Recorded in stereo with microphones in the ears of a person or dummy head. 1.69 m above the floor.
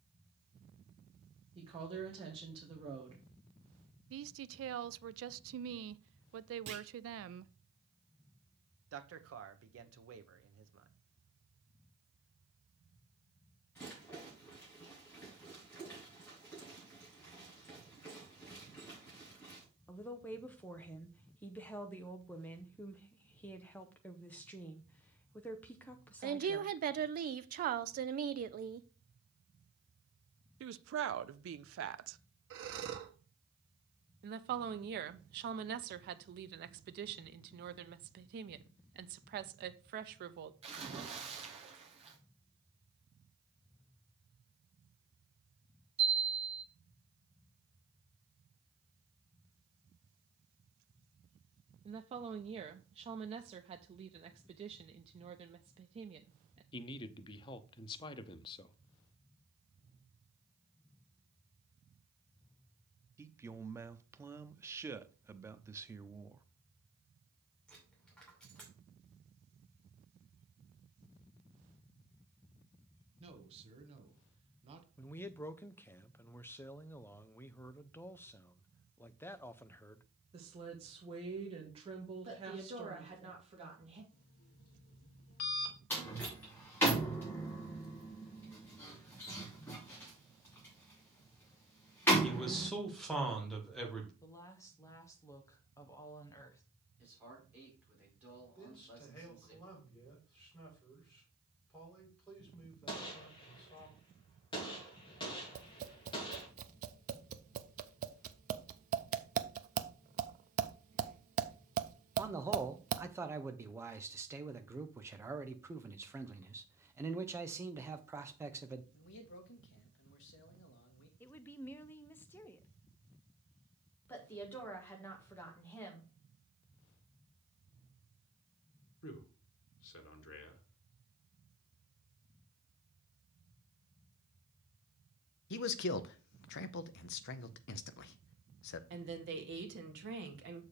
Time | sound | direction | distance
1.6 | a woman speaking | 25° right (ahead or behind) | 1.6 m
4.1 | a woman speaking | 80° right | 0.5 m
6.7 | a clunk | 30° right (ahead or behind) | 0.5 m
8.9 | a man speaking | 80° right | 1.0 m
13.8 | a rattle | 15° left (ahead or behind) | 5.5 m
19.9 | a woman speaking | 10° left (ahead or behind) | 0.6 m
26.2 | a woman speaking | 45° right (ahead or behind) | 0.5 m
30.6 | a woman speaking | 65° right (ahead or behind) | 0.6 m
32.5 | breathing | 75° right (ahead or behind) | 1.5 m
34.2 | a woman speaking | 60° right (ahead or behind) | 0.8 m
40.6 | a splash | 25° right (ahead or behind) | 1.6 m
46.0 | a chime | 25° right (ahead or behind) | 5.5 m
51.9 | a woman speaking | 35° right (ahead or behind) | 0.6 m
56.7 | a man speaking | 25° left (ahead or behind) | 0.7 m
63.2 | a man speaking | 15° right (ahead or behind) | 0.7 m
67.7 | a dropped coin | 10° left (ahead or behind) | 2.5 m
73.2 | a man speaking | 35° right (ahead or behind) | 1.4 m
75.0 | a man speaking | 20° left (ahead or behind) | 0.5 m
80.3 | a woman speaking | 25° right (ahead or behind) | 1.5 m
82.2 | a woman speaking | 30° right (ahead or behind) | 3 m
84.1 | an alarm clock | 50° left (ahead or behind) | 1.6 m
85.9 | a door slam | 20° left (ahead or behind) | 3 m
92.2 | a man speaking | 10° left (ahead or behind) | 1.8 m
94.2 | a woman speaking | 25° left (ahead or behind) | 1.4 m
97.0 | a man speaking | centre (ahead or behind) | 5 m
98.5 | a man speaking | 10° left (ahead or behind) | 5.5 m
102.9 | a gunshot | 35° left (ahead or behind) | 2.5 m
105.5 | tapping | 50° right (ahead or behind) | 0.7 m
112.2 | a man speaking | 10° right (ahead or behind) | 0.8 m
118.9 | a man speaking | 70° left (ahead or behind) | 1.7 m
121.2 | a woman speaking | 10° left (ahead or behind) | 0.6 m
124.1 | a woman speaking | 15° left (ahead or behind) | 2 m
129.0 | a man speaking | 80° left | 1.7 m
135.5 | a man speaking | 65° left (ahead or behind) | 0.6 m
138.9 | a woman speaking | 60° right (ahead or behind) | 1.6 m